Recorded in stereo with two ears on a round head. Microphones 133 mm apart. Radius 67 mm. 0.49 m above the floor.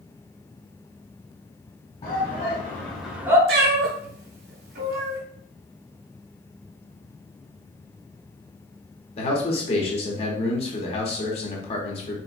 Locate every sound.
2.0 s a shout: 35° left (ahead or behind), 1.2 m; by 3.4 s 15° right (ahead or behind), 0.8 m
3.5 s a cat meowing: 70° right (ahead or behind), 1.2 m
9.2 s a man speaking: 40° left (ahead or behind), 1.2 m